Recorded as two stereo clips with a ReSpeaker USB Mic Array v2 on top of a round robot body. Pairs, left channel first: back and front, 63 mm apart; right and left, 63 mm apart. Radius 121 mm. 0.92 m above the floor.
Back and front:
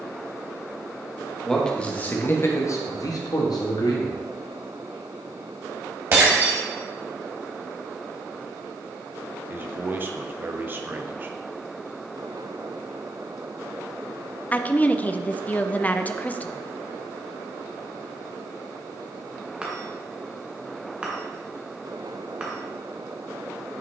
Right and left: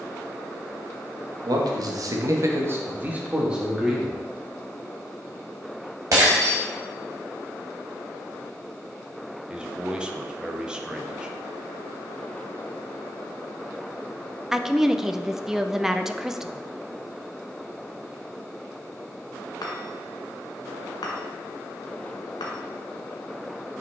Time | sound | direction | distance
1.4 | a man speaking | 95° left | 1.2 m
6.1 | breaking glass | 50° left | 1.9 m
9.5 | a man speaking | 25° left | 1.0 m
14.5 | a woman speaking | 165° left | 0.5 m
19.6 | a chime | 75° right | 1.0 m